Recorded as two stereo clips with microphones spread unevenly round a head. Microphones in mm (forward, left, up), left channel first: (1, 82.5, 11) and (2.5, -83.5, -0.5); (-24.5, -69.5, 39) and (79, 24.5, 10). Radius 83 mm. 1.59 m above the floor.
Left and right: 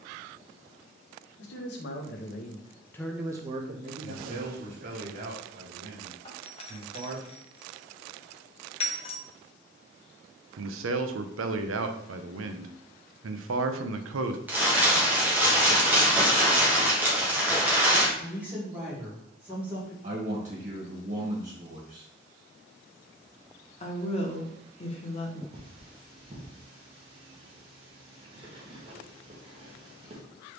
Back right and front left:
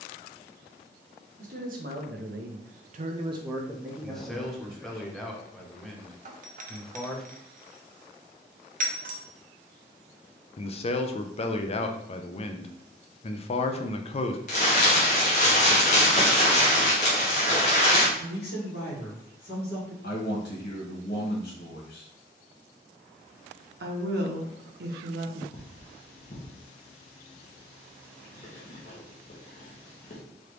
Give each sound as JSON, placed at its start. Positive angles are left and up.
{"t": 1.4, "sound": "a man speaking", "azimuth_deg": 90, "distance_m": 1.1}
{"t": 4.0, "sound": "a man speaking", "azimuth_deg": -50, "distance_m": 1.1}
{"t": 6.2, "sound": "a doorbell", "azimuth_deg": 30, "distance_m": 0.6}
{"t": 10.6, "sound": "a man speaking", "azimuth_deg": -95, "distance_m": 0.6}
{"t": 14.5, "sound": "crumpling", "azimuth_deg": -170, "distance_m": 1.2}
{"t": 18.2, "sound": "a woman speaking", "azimuth_deg": -170, "distance_m": 2.0}
{"t": 20.0, "sound": "a man speaking", "azimuth_deg": -135, "distance_m": 2.0}
{"t": 23.8, "sound": "a woman speaking", "azimuth_deg": 40, "distance_m": 1.0}
{"t": 25.5, "sound": "cutlery clinking", "azimuth_deg": -145, "distance_m": 1.2}